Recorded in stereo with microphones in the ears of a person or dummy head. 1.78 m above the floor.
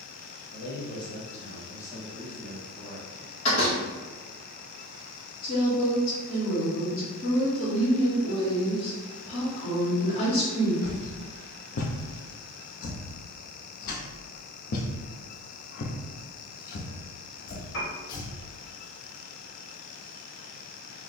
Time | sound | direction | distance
0.5 | a man speaking | 65° left (ahead or behind) | 1.2 m
3.4 | a door slam | 40° left (ahead or behind) | 1.8 m
5.4 | a woman speaking | 45° left (ahead or behind) | 1.8 m
10.8 | a whoosh | 50° left (ahead or behind) | 0.6 m
17.7 | a piano | 70° left (ahead or behind) | 1.7 m